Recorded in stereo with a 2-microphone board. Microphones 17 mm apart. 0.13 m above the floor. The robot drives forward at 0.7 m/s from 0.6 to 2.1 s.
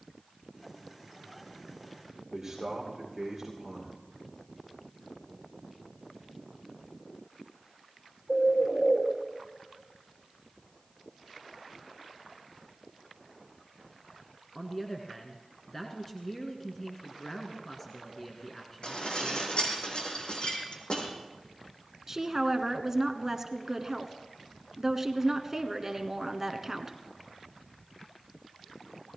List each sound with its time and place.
2.3 s a man speaking: 10° right (ahead or behind), 9.5 m
8.3 s a bird: 20° left (ahead or behind), 5.5 m
14.6 s a man speaking: 15° left (ahead or behind), 2.0 m
18.8 s dishes clattering: 70° left (ahead or behind), 4 m
22.1 s a woman speaking: 25° right (ahead or behind), 1.4 m